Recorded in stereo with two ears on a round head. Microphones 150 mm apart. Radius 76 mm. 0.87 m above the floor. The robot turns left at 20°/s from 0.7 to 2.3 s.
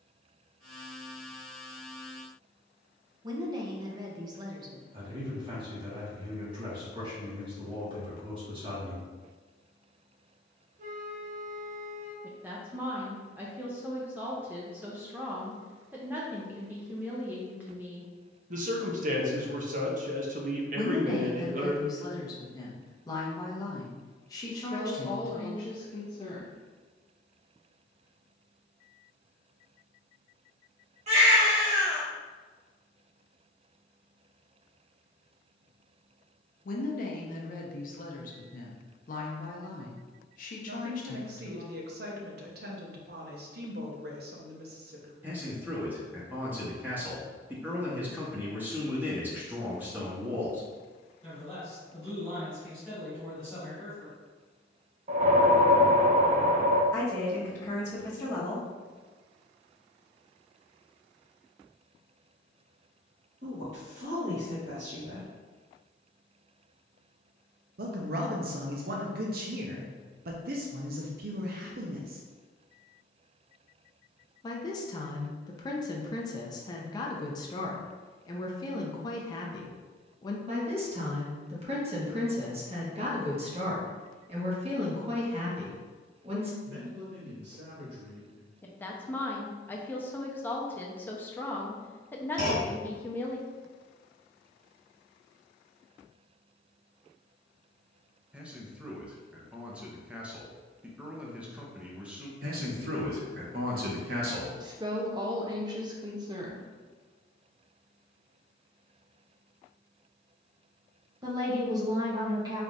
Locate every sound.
3.2 s a woman speaking: 25° right (ahead or behind), 0.6 m
4.9 s a man speaking: 30° right (ahead or behind), 1.3 m
10.8 s a flute: 45° right (ahead or behind), 0.5 m
12.2 s a woman speaking: 10° right (ahead or behind), 0.6 m
18.5 s a man speaking: 50° right (ahead or behind), 0.7 m
20.8 s a woman speaking: 20° left (ahead or behind), 0.8 m
24.5 s a woman speaking: 30° left (ahead or behind), 0.5 m
31.1 s a baby crying: 40° right (ahead or behind), 1.6 m
36.6 s a woman speaking: 50° left (ahead or behind), 0.7 m
40.7 s a woman speaking: 60° right (ahead or behind), 0.8 m
45.2 s a man speaking: 10° right (ahead or behind), 0.8 m
51.2 s a man speaking: 5° left (ahead or behind), 1.7 m
55.1 s a whoosh: 45° right (ahead or behind), 0.6 m
56.9 s a woman speaking: 15° left (ahead or behind), 0.9 m
63.4 s a woman speaking: 40° right (ahead or behind), 1.9 m
67.8 s a man speaking: 60° right (ahead or behind), 0.5 m
74.4 s a woman speaking: 25° left (ahead or behind), 0.6 m
80.5 s a woman speaking: 35° right (ahead or behind), 1.0 m
86.6 s a man speaking: 70° right (ahead or behind), 1.8 m
88.6 s a woman speaking: 10° left (ahead or behind), 0.6 m
92.4 s a clunk: 70° right (ahead or behind), 1.8 m
98.3 s a man speaking: 5° right (ahead or behind), 0.7 m
102.4 s a man speaking: 60° right (ahead or behind), 1.0 m
104.6 s a woman speaking: 25° right (ahead or behind), 0.6 m
111.2 s a woman speaking: 20° right (ahead or behind), 0.7 m